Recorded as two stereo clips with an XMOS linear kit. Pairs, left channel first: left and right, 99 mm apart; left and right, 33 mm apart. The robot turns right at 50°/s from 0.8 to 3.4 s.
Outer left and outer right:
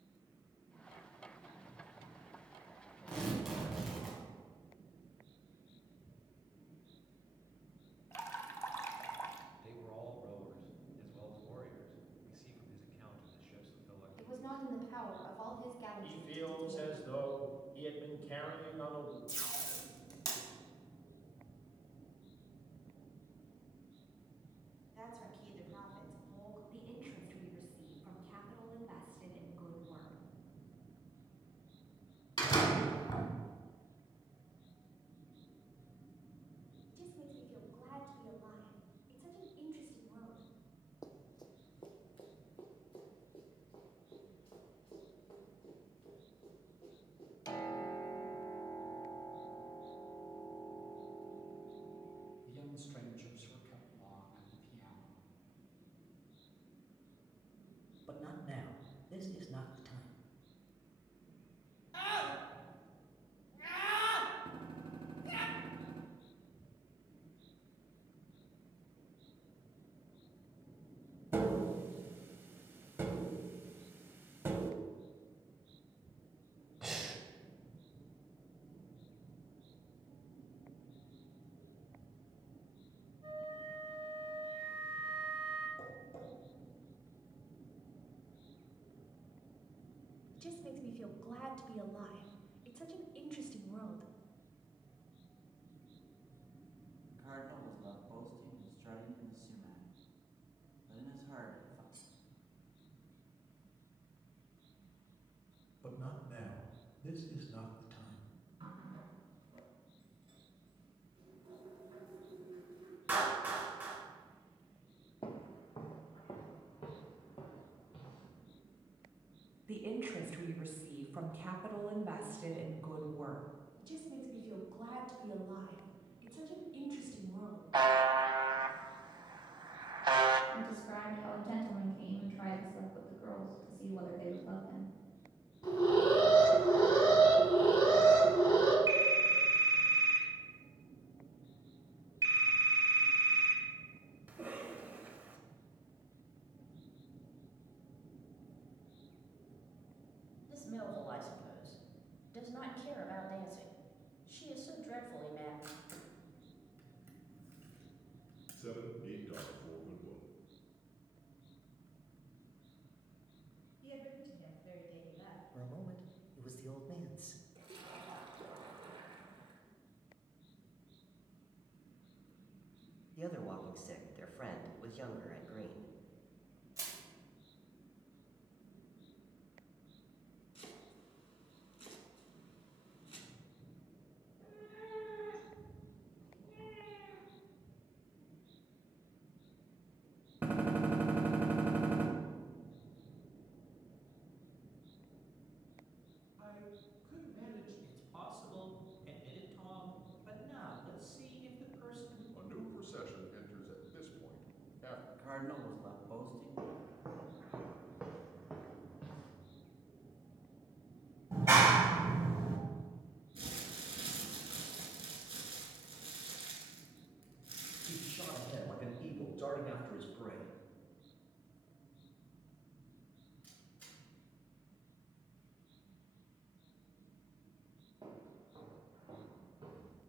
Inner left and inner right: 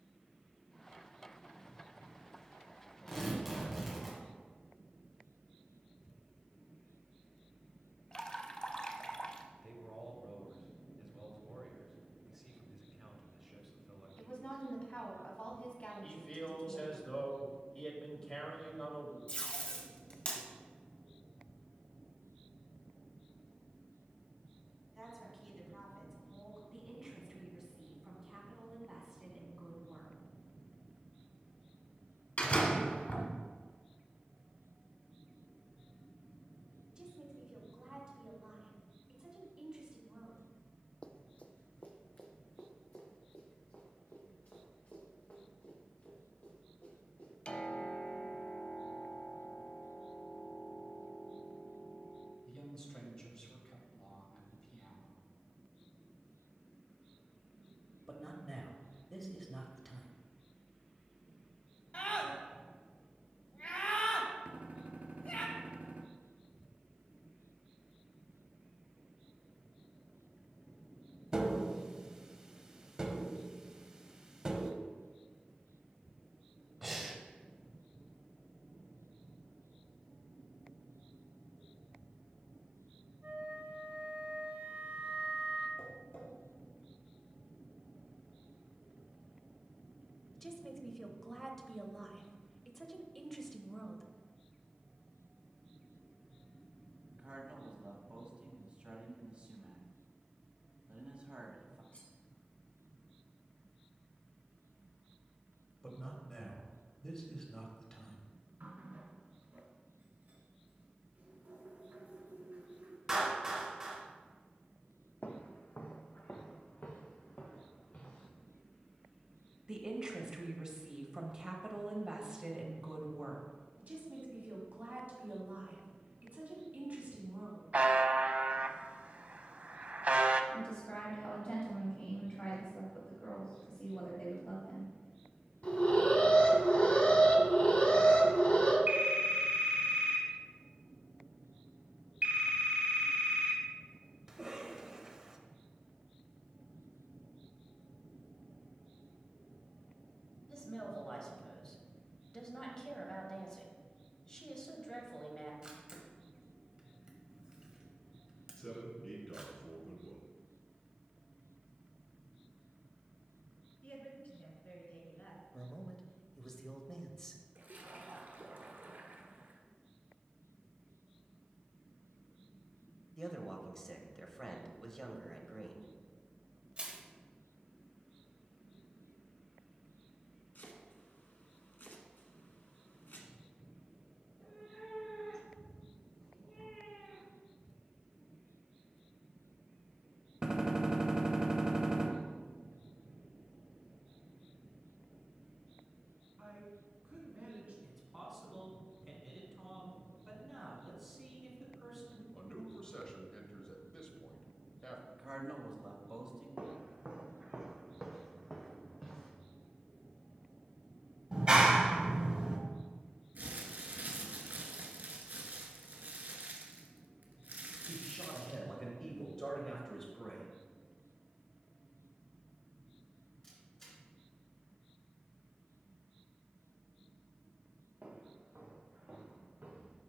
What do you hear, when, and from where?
3.1 s tearing paper: 15° left (ahead or behind), 2 m; by 4.2 s centre (ahead or behind), 2 m
8.1 s dripping: 30° left (ahead or behind), 0.8 m
9.5 s a man speaking: 10° right (ahead or behind), 1.1 m
14.2 s a woman speaking: 45° left (ahead or behind), 1.9 m
16.0 s a man speaking: 20° left (ahead or behind), 1.4 m
19.3 s tape being pulled: 40° left (ahead or behind), 1.5 m
24.9 s a woman speaking: 5° right (ahead or behind), 1.7 m
26.7 s a woman speaking: 15° right (ahead or behind), 2.5 m
32.4 s a door slam: 50° left (ahead or behind), 1.5 m
36.9 s a woman speaking: 30° right (ahead or behind), 1.2 m
41.0 s running footsteps: 35° left (ahead or behind), 0.7 m; by 47.3 s 70° left (ahead or behind), 4.5 m
47.5 s a piano: 40° left (ahead or behind), 0.5 m
52.5 s a man speaking: 25° left (ahead or behind), 1.8 m
58.1 s a man speaking: 10° left (ahead or behind), 1.0 m
61.9 s a scream: 45° left (ahead or behind), 1.5 m
64.5 s a gunshot: 75° right (ahead or behind), 1.0 m
71.3 s tapping: 25° right (ahead or behind), 0.7 m
76.8 s breathing: 5° right (ahead or behind), 1.3 m
83.2 s a flute: 65° right (ahead or behind), 1.7 m
85.8 s tapping: 80° left, 2.5 m
90.3 s a woman speaking: 10° left (ahead or behind), 0.9 m
97.1 s a man speaking: 40° right (ahead or behind), 1.4 m
101.9 s cutlery clinking: 50° left (ahead or behind), 1.4 m
105.8 s a man speaking: 20° left (ahead or behind), 1.6 m
108.6 s a running tap: 70° right (ahead or behind), 1.7 m
113.1 s a clap: 20° right (ahead or behind), 2.5 m
115.2 s footsteps: 70° left (ahead or behind), 0.8 m; by 118.3 s 60° left (ahead or behind), 2.5 m
119.7 s a woman speaking: 25° right (ahead or behind), 1.3 m
123.8 s a woman speaking: 55° right (ahead or behind), 1.8 m
127.7 s a buzzer: 50° right (ahead or behind), 0.5 m
130.5 s a woman speaking: 45° left (ahead or behind), 1.3 m
135.6 s an alarm: 45° left (ahead or behind), 1.5 m
138.9 s a phone ringing: 40° right (ahead or behind), 1.2 m
144.3 s a cough: 20° right (ahead or behind), 1.0 m
150.5 s a woman speaking: 25° left (ahead or behind), 1.6 m
155.6 s a camera shutter: 25° right (ahead or behind), 1.4 m
158.6 s a man speaking: 20° left (ahead or behind), 3 m
163.8 s a woman speaking: 60° left (ahead or behind), 3 m
165.5 s a man speaking: 15° left (ahead or behind), 0.9 m
167.6 s a splash: 80° right, 1.3 m
173.2 s a man speaking: 15° left (ahead or behind), 1.0 m
176.8 s crushing: 35° right (ahead or behind), 1.8 m
180.6 s chopping: 75° left (ahead or behind), 1.0 m
184.2 s a cat meowing: 15° left (ahead or behind), 1.6 m
190.4 s a gunshot: 20° right (ahead or behind), 1.0 m
196.4 s a woman speaking: 55° right (ahead or behind), 1.9 m
197.8 s a man speaking: centre (ahead or behind), 2.5 m
202.3 s a man speaking: 25° left (ahead or behind), 1.0 m
205.1 s a man speaking: 25° right (ahead or behind), 0.9 m
206.6 s footsteps: 45° right (ahead or behind), 1.2 m; by 209.3 s 20° left (ahead or behind), 1.4 m
211.3 s a clap: 30° right (ahead or behind), 1.5 m
213.3 s crumpling: 70° right (ahead or behind), 1.2 m
217.9 s a man speaking: 15° left (ahead or behind), 1.3 m
223.4 s a camera shutter: 15° left (ahead or behind), 3 m
228.0 s footsteps: 50° right (ahead or behind), 2.5 m; by 230.0 s 70° right (ahead or behind), 4.5 m